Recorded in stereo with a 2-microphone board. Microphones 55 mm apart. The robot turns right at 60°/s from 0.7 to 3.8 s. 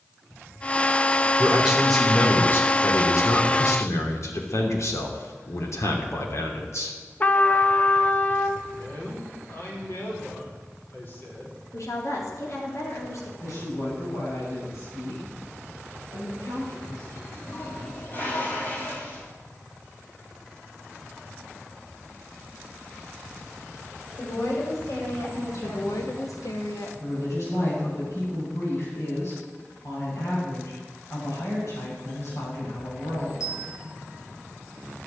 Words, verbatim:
Your Excellency knows that it is not customary to defend yourself when attacked by bandits. Then I never, I said. We shall thus get at a better understanding. Does she wonder why I never speak? Are you comfortable speaking? Devoid of hysteria and devoid of hysteria. The religious life of the people brief is, on an average, of a higher type than is found in our world.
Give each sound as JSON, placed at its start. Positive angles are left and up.
{"t": 1.4, "sound": "a man speaking", "azimuth_deg": -25, "distance_m": 3.0}
{"t": 7.2, "sound": "a trumpet", "side_deg": 30, "distance_m": 1.0}
{"t": 8.7, "sound": "a man speaking", "side_deg": 45, "distance_m": 5.0}
{"t": 11.7, "sound": "a woman speaking", "side_deg": 65, "distance_m": 3.5}
{"t": 13.4, "sound": "a woman speaking", "side_deg": 80, "distance_m": 8.5}
{"t": 17.3, "sound": "a toilet flushing", "side_deg": 45, "distance_m": 5.0}
{"t": 24.2, "sound": "a woman speaking", "side_deg": 75, "distance_m": 7.5}
{"t": 25.6, "sound": "a woman speaking", "side_deg": 80, "distance_m": 2.5}
{"t": 27.0, "sound": "a woman speaking", "side_deg": 70, "distance_m": 7.5}
{"t": 33.4, "sound": "a bell", "side_deg": 75, "distance_m": 3.0}